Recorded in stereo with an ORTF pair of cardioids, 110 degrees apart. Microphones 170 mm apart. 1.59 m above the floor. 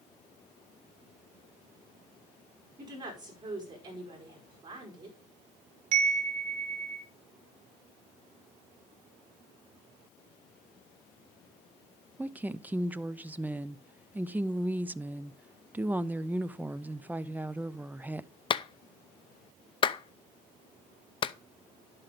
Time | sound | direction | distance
2.8 | a woman speaking | 25° right | 5 m
5.9 | a chime | 50° right | 2.5 m
12.2 | a woman speaking | 10° right | 0.5 m
18.5 | a clap | 30° left | 0.6 m